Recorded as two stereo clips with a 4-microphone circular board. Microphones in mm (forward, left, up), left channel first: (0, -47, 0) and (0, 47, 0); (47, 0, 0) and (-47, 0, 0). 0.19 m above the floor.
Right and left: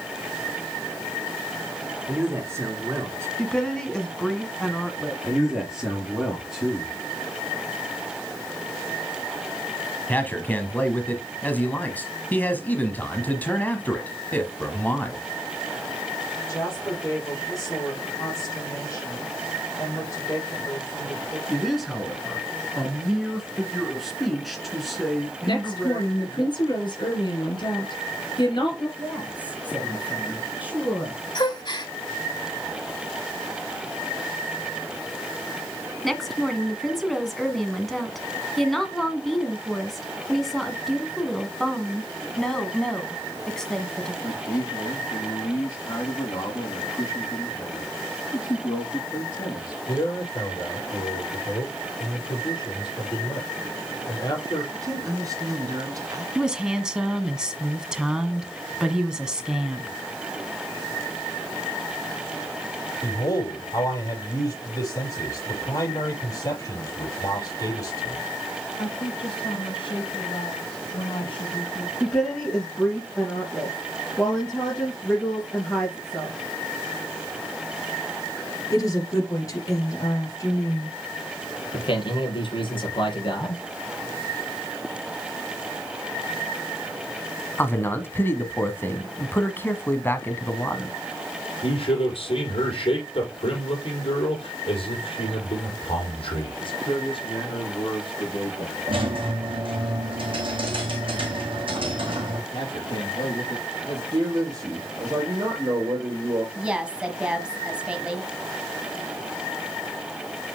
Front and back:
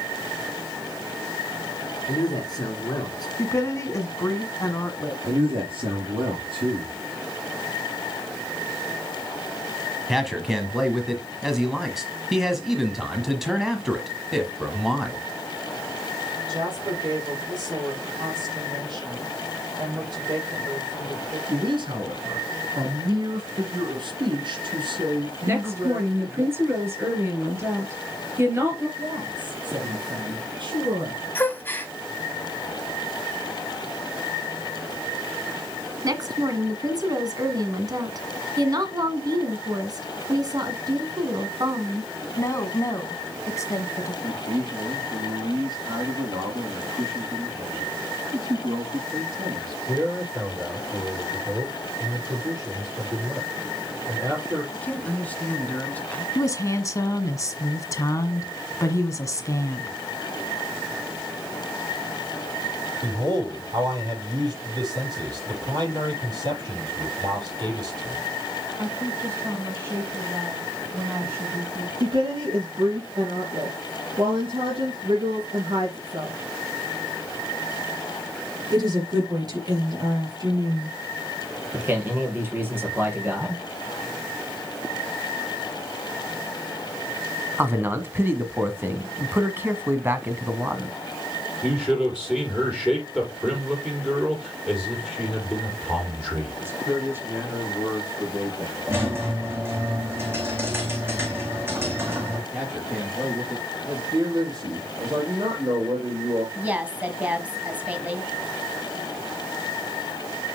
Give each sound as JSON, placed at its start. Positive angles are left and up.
{"t": 2.1, "sound": "a man speaking", "azimuth_deg": 35, "distance_m": 2.5}
{"t": 3.4, "sound": "a woman speaking", "azimuth_deg": -15, "distance_m": 1.3}
{"t": 5.2, "sound": "a man speaking", "azimuth_deg": 180, "distance_m": 3.5}
{"t": 10.1, "sound": "a man speaking", "azimuth_deg": -100, "distance_m": 1.2}
{"t": 16.5, "sound": "a woman speaking", "azimuth_deg": -145, "distance_m": 5.0}
{"t": 21.5, "sound": "a man speaking", "azimuth_deg": 180, "distance_m": 2.0}
{"t": 25.5, "sound": "a woman speaking", "azimuth_deg": -120, "distance_m": 3.5}
{"t": 29.0, "sound": "a man speaking", "azimuth_deg": 165, "distance_m": 3.0}
{"t": 31.4, "sound": "a gasp", "azimuth_deg": -65, "distance_m": 0.9}
{"t": 36.0, "sound": "a woman speaking", "azimuth_deg": -175, "distance_m": 1.5}
{"t": 42.4, "sound": "a woman speaking", "azimuth_deg": -10, "distance_m": 1.6}
{"t": 44.2, "sound": "a man speaking", "azimuth_deg": -140, "distance_m": 5.5}
{"t": 49.9, "sound": "a man speaking", "azimuth_deg": -130, "distance_m": 5.5}
{"t": 54.7, "sound": "a man speaking", "azimuth_deg": 65, "distance_m": 2.0}
{"t": 56.4, "sound": "a woman speaking", "azimuth_deg": 15, "distance_m": 1.2}
{"t": 63.0, "sound": "a man speaking", "azimuth_deg": -145, "distance_m": 6.0}
{"t": 68.8, "sound": "a woman speaking", "azimuth_deg": -115, "distance_m": 5.5}
{"t": 72.0, "sound": "a woman speaking", "azimuth_deg": -160, "distance_m": 3.5}
{"t": 78.7, "sound": "a woman speaking", "azimuth_deg": -140, "distance_m": 4.0}
{"t": 81.7, "sound": "a man speaking", "azimuth_deg": -115, "distance_m": 3.5}
{"t": 87.6, "sound": "a man speaking", "azimuth_deg": -135, "distance_m": 1.1}
{"t": 91.6, "sound": "a man speaking", "azimuth_deg": -100, "distance_m": 5.0}
{"t": 96.6, "sound": "a man speaking", "azimuth_deg": -115, "distance_m": 4.0}
{"t": 98.9, "sound": "a squeak", "azimuth_deg": 115, "distance_m": 2.0}
{"t": 102.5, "sound": "a man speaking", "azimuth_deg": -105, "distance_m": 4.0}
{"t": 104.1, "sound": "a man speaking", "azimuth_deg": 130, "distance_m": 3.5}
{"t": 106.5, "sound": "a woman speaking", "azimuth_deg": 145, "distance_m": 1.1}